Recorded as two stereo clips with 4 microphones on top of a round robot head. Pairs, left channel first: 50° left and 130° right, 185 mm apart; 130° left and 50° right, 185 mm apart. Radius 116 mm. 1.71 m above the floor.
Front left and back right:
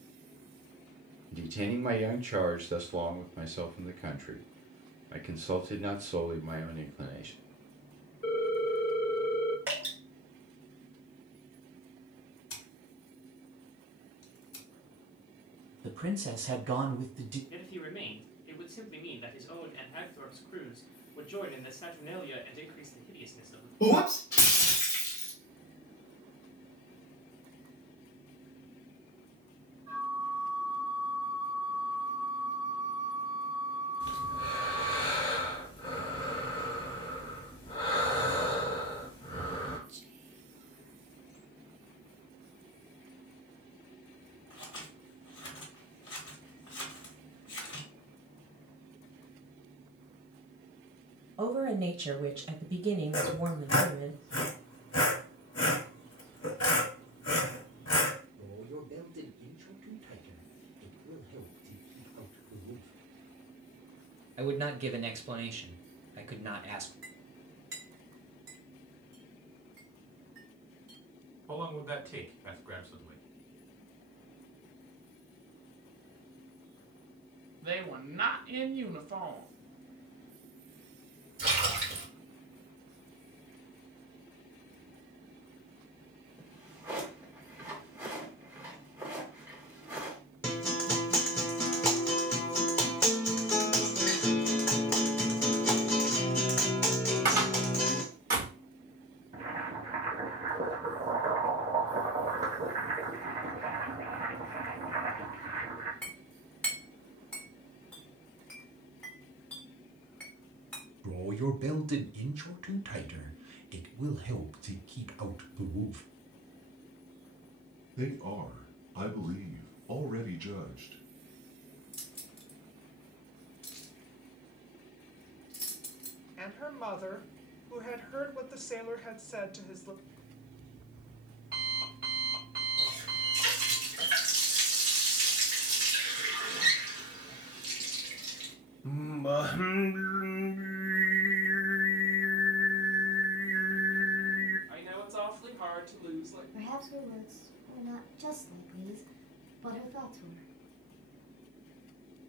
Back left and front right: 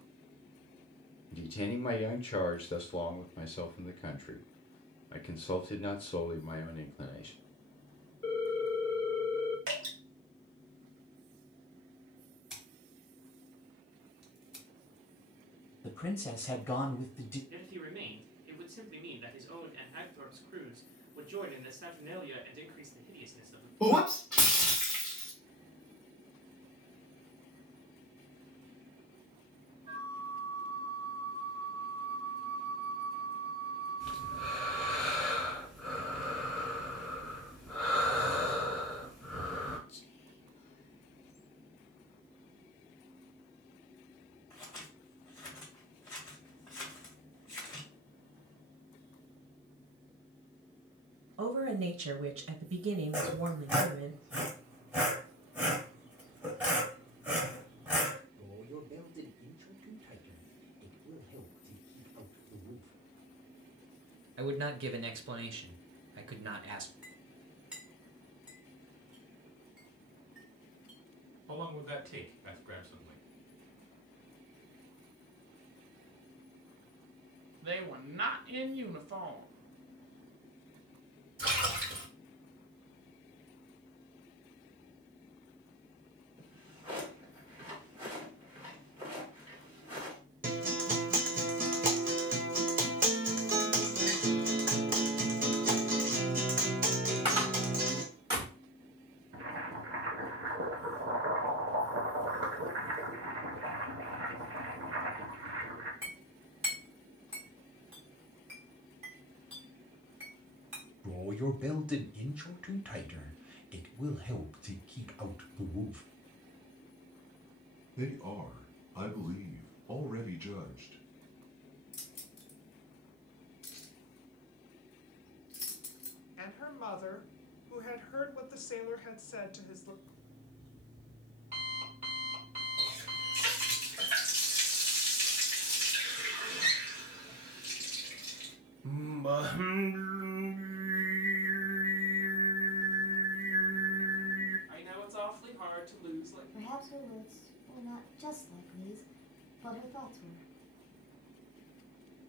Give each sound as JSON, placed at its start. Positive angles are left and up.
{"t": 1.3, "sound": "a man speaking", "azimuth_deg": -175, "distance_m": 0.6}
{"t": 8.2, "sound": "a ringtone", "azimuth_deg": 65, "distance_m": 0.8}
{"t": 9.7, "sound": "dripping", "azimuth_deg": -50, "distance_m": 1.9}
{"t": 12.5, "sound": "scissors", "azimuth_deg": 35, "distance_m": 1.2}
{"t": 15.8, "sound": "a man speaking", "azimuth_deg": -155, "distance_m": 0.9}
{"t": 17.5, "sound": "a man speaking", "azimuth_deg": -15, "distance_m": 1.5}
{"t": 23.8, "sound": "breaking glass", "azimuth_deg": 45, "distance_m": 1.3}
{"t": 29.9, "sound": "a flute", "azimuth_deg": -105, "distance_m": 1.9}
{"t": 34.0, "sound": "breathing", "azimuth_deg": 35, "distance_m": 1.3}
{"t": 39.9, "sound": "whispering", "azimuth_deg": -175, "distance_m": 0.6}
{"t": 44.5, "sound": "scissors", "azimuth_deg": 60, "distance_m": 1.2}
{"t": 51.4, "sound": "a woman speaking", "azimuth_deg": -65, "distance_m": 1.0}
{"t": 53.1, "sound": "sawing", "azimuth_deg": 30, "distance_m": 1.1}
{"t": 58.4, "sound": "a man speaking", "azimuth_deg": -105, "distance_m": 2.0}
{"t": 64.4, "sound": "a man speaking", "azimuth_deg": -70, "distance_m": 0.7}
{"t": 67.0, "sound": "a clink", "azimuth_deg": -130, "distance_m": 0.8}
{"t": 71.5, "sound": "a man speaking", "azimuth_deg": -50, "distance_m": 1.7}
{"t": 77.6, "sound": "a woman speaking", "azimuth_deg": -80, "distance_m": 0.9}
{"t": 81.4, "sound": "a splash", "azimuth_deg": -90, "distance_m": 2.5}
{"t": 86.4, "sound": "a drawer", "azimuth_deg": -80, "distance_m": 1.0}
{"t": 90.4, "sound": "a guitar", "azimuth_deg": -25, "distance_m": 0.6}
{"t": 97.2, "sound": "a cupboard door", "azimuth_deg": -105, "distance_m": 1.1}
{"t": 99.3, "sound": "boiling", "azimuth_deg": -75, "distance_m": 0.9}
{"t": 106.0, "sound": "a clink", "azimuth_deg": -25, "distance_m": 0.7}
{"t": 111.0, "sound": "a man speaking", "azimuth_deg": -135, "distance_m": 1.0}
{"t": 118.0, "sound": "a man speaking", "azimuth_deg": -125, "distance_m": 1.7}
{"t": 121.9, "sound": "keys jangling", "azimuth_deg": 120, "distance_m": 0.6}
{"t": 126.4, "sound": "a woman speaking", "azimuth_deg": 140, "distance_m": 0.5}
{"t": 130.0, "sound": "an alarm clock", "azimuth_deg": -95, "distance_m": 1.2}
{"t": 132.8, "sound": "a running tap", "azimuth_deg": -125, "distance_m": 1.4}
{"t": 138.8, "sound": "singing", "azimuth_deg": -25, "distance_m": 0.6}
{"t": 144.7, "sound": "a woman speaking", "azimuth_deg": -105, "distance_m": 2.5}
{"t": 146.5, "sound": "a woman speaking", "azimuth_deg": -155, "distance_m": 1.2}